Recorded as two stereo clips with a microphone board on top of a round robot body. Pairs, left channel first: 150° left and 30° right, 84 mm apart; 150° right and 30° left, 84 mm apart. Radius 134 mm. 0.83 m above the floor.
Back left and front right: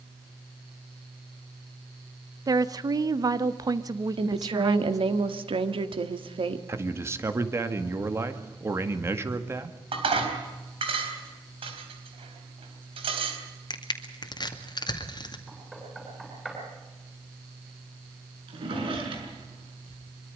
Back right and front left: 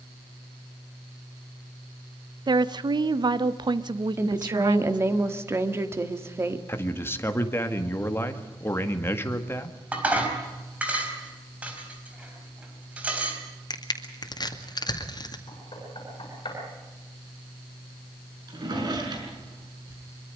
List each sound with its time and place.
2.5 s a woman speaking: 10° left, 1.1 m
4.2 s a woman speaking: 30° right, 1.8 m
6.7 s a man speaking: 90° right, 1.9 m
9.9 s dishes clattering: 45° right, 4 m
13.7 s crushing: straight behind, 2.5 m
15.5 s knocking: 115° right, 8 m
18.5 s a drawer: 10° right, 6 m